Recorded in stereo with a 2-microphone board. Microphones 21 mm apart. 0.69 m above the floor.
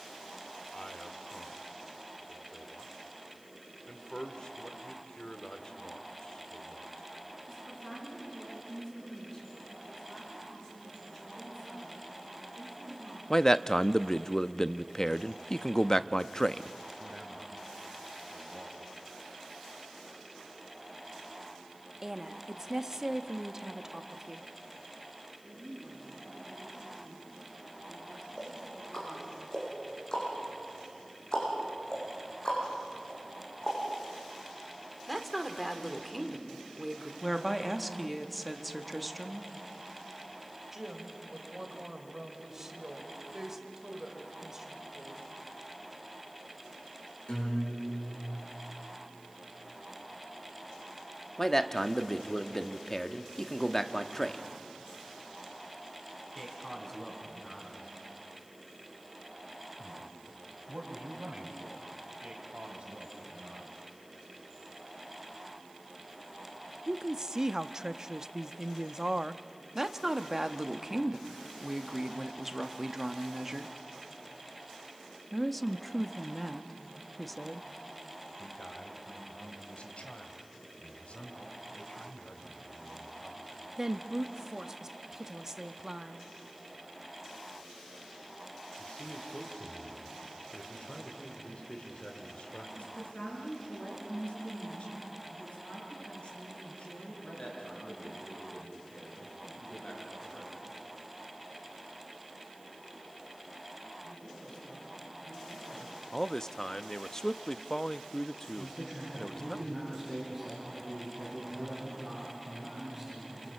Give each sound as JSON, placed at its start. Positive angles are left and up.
{"t": 0.7, "sound": "a man speaking", "side_deg": 50, "distance_m": 2.0}
{"t": 7.5, "sound": "a woman speaking", "side_deg": 20, "distance_m": 9.0}
{"t": 13.3, "sound": "a man speaking", "side_deg": 20, "distance_m": 0.5}
{"t": 17.0, "sound": "a man speaking", "side_deg": -10, "distance_m": 3.5}
{"t": 22.0, "sound": "a woman speaking", "side_deg": -30, "distance_m": 1.0}
{"t": 25.4, "sound": "a woman speaking", "side_deg": -45, "distance_m": 10.0}
{"t": 28.4, "sound": "ticking", "side_deg": 35, "distance_m": 10.0}
{"t": 35.1, "sound": "a woman speaking", "side_deg": -5, "distance_m": 1.9}
{"t": 37.2, "sound": "a woman speaking", "side_deg": -10, "distance_m": 1.3}
{"t": 40.7, "sound": "a woman speaking", "side_deg": -30, "distance_m": 3.0}
{"t": 47.3, "sound": "a guitar", "side_deg": 45, "distance_m": 9.5}
{"t": 51.4, "sound": "a man speaking", "side_deg": 10, "distance_m": 1.1}
{"t": 56.3, "sound": "a man speaking", "side_deg": 25, "distance_m": 5.0}
{"t": 59.8, "sound": "a man speaking", "side_deg": -60, "distance_m": 3.0}
{"t": 62.2, "sound": "a man speaking", "side_deg": -65, "distance_m": 4.5}
{"t": 66.9, "sound": "a woman speaking", "side_deg": -35, "distance_m": 0.6}
{"t": 69.8, "sound": "a woman speaking", "side_deg": -25, "distance_m": 0.9}
{"t": 75.3, "sound": "a woman speaking", "side_deg": 5, "distance_m": 1.0}
{"t": 78.4, "sound": "a man speaking", "side_deg": 80, "distance_m": 3.0}
{"t": 83.8, "sound": "a woman speaking", "side_deg": -30, "distance_m": 0.8}
{"t": 88.8, "sound": "a man speaking", "side_deg": 70, "distance_m": 2.5}
{"t": 92.8, "sound": "a woman speaking", "side_deg": 75, "distance_m": 9.0}
{"t": 97.2, "sound": "a man speaking", "side_deg": 60, "distance_m": 9.5}
{"t": 104.0, "sound": "a man speaking", "side_deg": 50, "distance_m": 7.5}
{"t": 106.1, "sound": "a man speaking", "side_deg": 25, "distance_m": 0.6}
{"t": 108.6, "sound": "a man speaking", "side_deg": -25, "distance_m": 8.5}